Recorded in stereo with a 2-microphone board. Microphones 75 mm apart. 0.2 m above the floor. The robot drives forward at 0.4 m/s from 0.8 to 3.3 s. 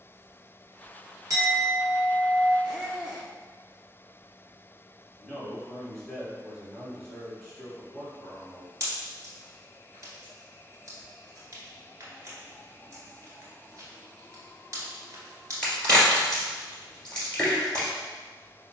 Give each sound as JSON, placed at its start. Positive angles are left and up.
{"t": 1.3, "sound": "a clink", "side_deg": -50, "distance_m": 1.3}
{"t": 2.6, "sound": "a squeak", "side_deg": -10, "distance_m": 0.7}
{"t": 5.2, "sound": "a man speaking", "side_deg": 0, "distance_m": 1.6}
{"t": 8.8, "sound": "a pop", "side_deg": -45, "distance_m": 1.2}
{"t": 15.6, "sound": "a crack", "side_deg": 5, "distance_m": 1.6}